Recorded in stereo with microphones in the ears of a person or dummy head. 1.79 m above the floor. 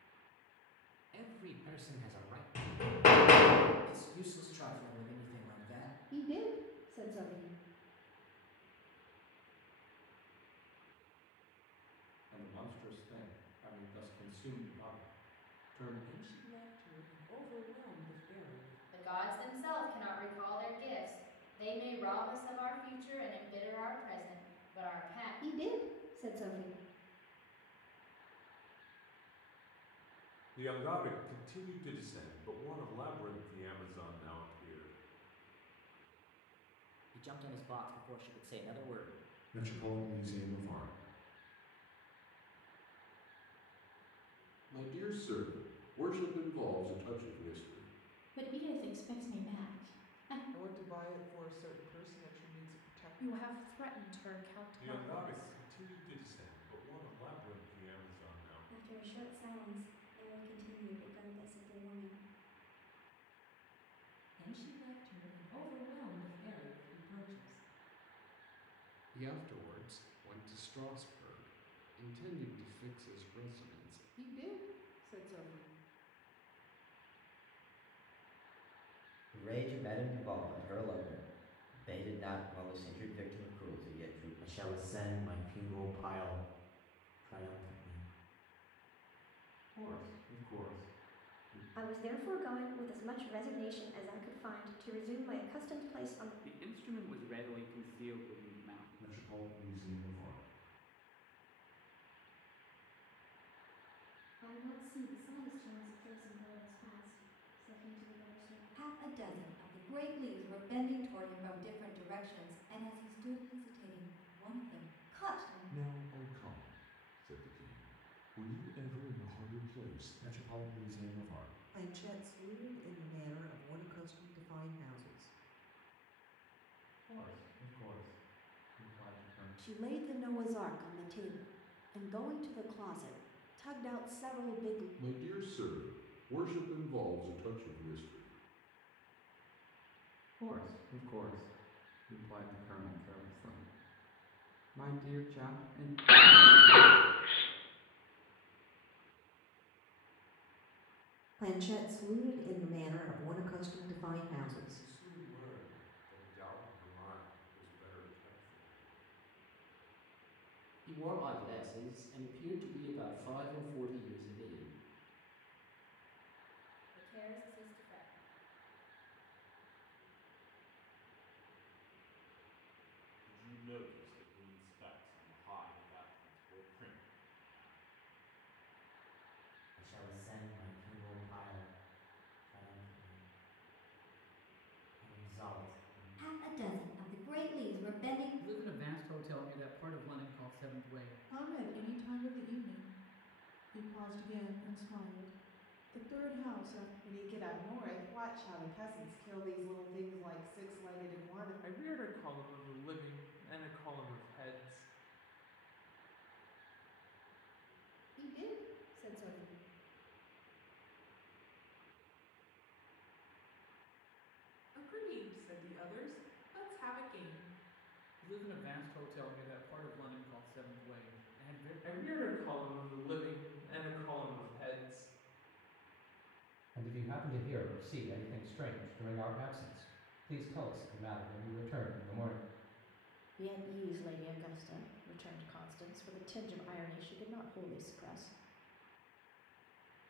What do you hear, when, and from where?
1.1 s a man speaking: 35° right (ahead or behind), 0.5 m
2.5 s hammering: 40° left (ahead or behind), 0.7 m
3.9 s a man speaking: 55° left (ahead or behind), 2 m
6.1 s a woman speaking: centre (ahead or behind), 0.7 m
12.3 s a man speaking: 70° left (ahead or behind), 2.0 m
16.1 s a woman speaking: 50° left (ahead or behind), 1.0 m
18.9 s a woman speaking: 60° left (ahead or behind), 1.8 m
25.4 s a woman speaking: centre (ahead or behind), 0.9 m
30.6 s a man speaking: 20° left (ahead or behind), 0.7 m
37.1 s a man speaking: 30° right (ahead or behind), 0.5 m
39.5 s a man speaking: 50° left (ahead or behind), 1.1 m
44.7 s a man speaking: 65° left (ahead or behind), 1.9 m
48.4 s a woman speaking: 35° left (ahead or behind), 0.9 m
50.5 s a woman speaking: 15° left (ahead or behind), 0.6 m
53.2 s a woman speaking: 40° left (ahead or behind), 0.5 m
54.8 s a man speaking: 45° left (ahead or behind), 1.2 m
58.7 s a woman speaking: 40° right (ahead or behind), 0.8 m
64.4 s a woman speaking: 60° left (ahead or behind), 2.0 m
69.1 s a man speaking: 50° right (ahead or behind), 0.5 m
74.2 s a woman speaking: centre (ahead or behind), 0.7 m
79.3 s a man speaking: 10° left (ahead or behind), 1.1 m
84.4 s a man speaking: 5° right (ahead or behind), 0.6 m
89.8 s a man speaking: 55° left (ahead or behind), 1.6 m
91.8 s a woman speaking: 5° right (ahead or behind), 0.7 m
96.4 s a man speaking: 10° right (ahead or behind), 0.6 m
99.0 s a man speaking: 50° left (ahead or behind), 1.2 m
104.4 s a woman speaking: 75° left (ahead or behind), 1.7 m
108.8 s a woman speaking: 35° right (ahead or behind), 0.9 m
115.7 s a man speaking: 20° right (ahead or behind), 0.5 m
120.2 s a man speaking: 65° right (ahead or behind), 0.8 m
121.7 s a woman speaking: 55° right (ahead or behind), 0.6 m
127.1 s a man speaking: 40° left (ahead or behind), 1.4 m
129.6 s a woman speaking: centre (ahead or behind), 0.6 m
135.0 s a man speaking: 50° right (ahead or behind), 0.6 m
140.4 s a man speaking: 10° right (ahead or behind), 0.6 m
146.0 s a scream: 45° left (ahead or behind), 0.7 m
151.4 s a woman speaking: 5° right (ahead or behind), 0.5 m
154.8 s a man speaking: 55° left (ahead or behind), 1.4 m
160.9 s a woman speaking: 40° right (ahead or behind), 1.0 m
166.9 s a woman speaking: 55° left (ahead or behind), 1.9 m
173.3 s a man speaking: 35° right (ahead or behind), 1.2 m
179.8 s a man speaking: 20° left (ahead or behind), 1.1 m
186.2 s a woman speaking: 55° left (ahead or behind), 1.9 m
188.4 s a man speaking: 75° right (ahead or behind), 0.6 m
191.3 s a woman speaking: 65° left (ahead or behind), 1.0 m
197.1 s a woman speaking: centre (ahead or behind), 0.8 m
201.6 s a woman speaking: 15° left (ahead or behind), 0.5 m
208.2 s a woman speaking: 55° left (ahead or behind), 1.0 m
214.7 s a woman speaking: 75° left (ahead or behind), 2 m
218.2 s a man speaking: 35° left (ahead or behind), 0.8 m
221.8 s a woman speaking: 55° left (ahead or behind), 1.7 m
226.8 s a man speaking: 25° right (ahead or behind), 1.2 m
233.4 s a woman speaking: 20° left (ahead or behind), 0.5 m